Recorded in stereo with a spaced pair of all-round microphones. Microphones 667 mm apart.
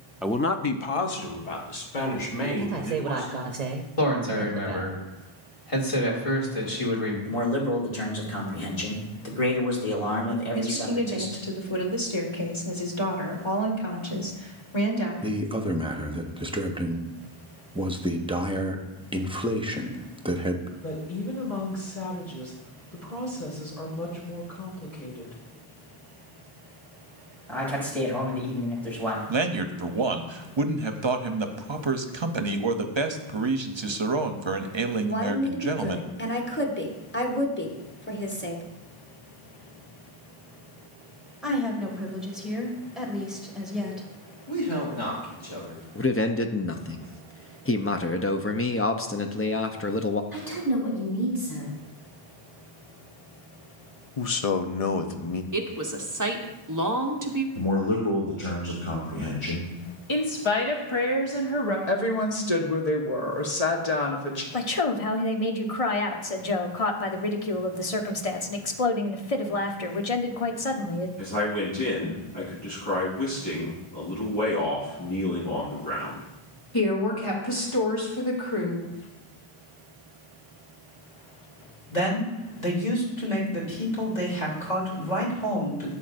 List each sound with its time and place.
0.2 s a man speaking: 5° right (ahead or behind), 0.5 m; by 3.3 s 80° left, 3 m
2.6 s a man speaking: 70° right (ahead or behind), 0.8 m
4.0 s a man speaking: 55° left (ahead or behind), 2.5 m
7.2 s a man speaking: 75° left (ahead or behind), 2.5 m
10.5 s a woman speaking: 45° left (ahead or behind), 2.0 m
15.2 s a man speaking: 10° right (ahead or behind), 0.8 m
20.8 s a woman speaking: 20° left (ahead or behind), 4.5 m
27.5 s a man speaking: centre (ahead or behind), 3 m
29.3 s a man speaking: 45° right (ahead or behind), 0.7 m
35.0 s a woman speaking: 15° left (ahead or behind), 1.6 m
41.4 s a woman speaking: centre (ahead or behind), 2.0 m
44.5 s a woman speaking: 45° left (ahead or behind), 3 m
46.0 s a man speaking: 20° left (ahead or behind), 0.6 m
50.3 s a woman speaking: 30° left (ahead or behind), 5 m
54.2 s a man speaking: 60° left (ahead or behind), 0.8 m
55.5 s a woman speaking: 30° right (ahead or behind), 1.1 m
57.5 s a man speaking: 50° left (ahead or behind), 1.4 m
60.1 s a woman speaking: 45° left (ahead or behind), 0.9 m
61.9 s a woman speaking: 70° left (ahead or behind), 1.4 m
64.5 s a woman speaking: 60° left (ahead or behind), 1.0 m
71.2 s a man speaking: 40° left (ahead or behind), 4.5 m
76.7 s a woman speaking: 35° left (ahead or behind), 2 m
81.9 s a man speaking: 80° left, 3 m